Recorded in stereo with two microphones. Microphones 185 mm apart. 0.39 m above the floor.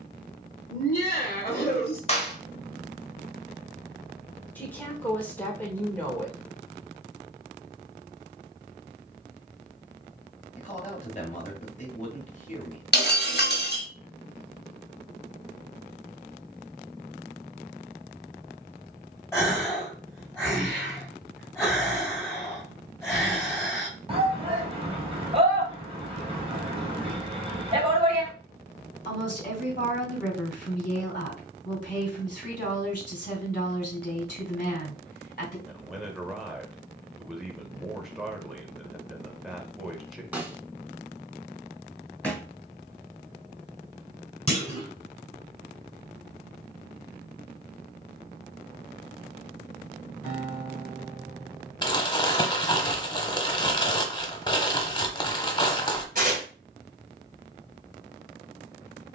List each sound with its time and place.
0.7 s laughter: 40° left (ahead or behind), 1.8 m; by 2.0 s 45° left (ahead or behind), 2.5 m
2.1 s a clap: 35° left (ahead or behind), 1.2 m
4.5 s a woman speaking: 10° left (ahead or behind), 1.3 m
10.6 s a man speaking: 40° left (ahead or behind), 1.8 m
12.9 s breaking glass: 60° left (ahead or behind), 1.2 m
19.3 s a gasp: 15° left (ahead or behind), 1.8 m
24.1 s a shout: 30° right (ahead or behind), 2.5 m
29.1 s a woman speaking: 50° left (ahead or behind), 3.5 m
35.7 s a man speaking: centre (ahead or behind), 1.2 m
40.3 s a snare drum: 10° right (ahead or behind), 1.1 m
42.2 s a thud: 5° left (ahead or behind), 1.1 m
44.5 s a clunk: 35° left (ahead or behind), 2 m
50.2 s a guitar: 45° left (ahead or behind), 3.5 m
51.8 s crumpling: 25° left (ahead or behind), 0.9 m
56.1 s tearing paper: 45° right (ahead or behind), 1.7 m